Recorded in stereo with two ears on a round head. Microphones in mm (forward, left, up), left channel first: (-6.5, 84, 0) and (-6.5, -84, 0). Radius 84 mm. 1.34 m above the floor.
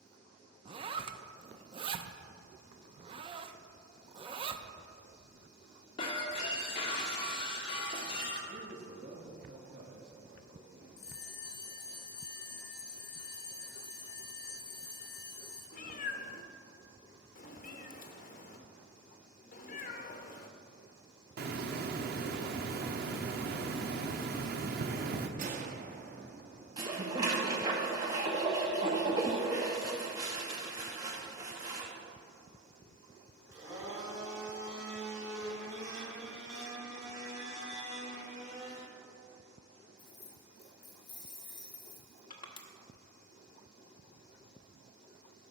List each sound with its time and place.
0.7 s a zipper: 30° right (ahead or behind), 0.6 m
6.0 s breaking glass: 30° left (ahead or behind), 1.6 m
8.5 s a man speaking: 55° right (ahead or behind), 2.5 m
11.0 s a bell: 50° left (ahead or behind), 4.5 m
15.7 s a cat meowing: 45° left (ahead or behind), 0.9 m
21.4 s a hiss: 50° right (ahead or behind), 0.8 m
25.4 s a gunshot: 45° right (ahead or behind), 0.9 m
26.8 s dishes clattering: 20° right (ahead or behind), 1.6 m
33.5 s a blender: 20° right (ahead or behind), 4.5 m
40.0 s keys jangling: 25° left (ahead or behind), 2.5 m
42.3 s crushing: 25° left (ahead or behind), 1.0 m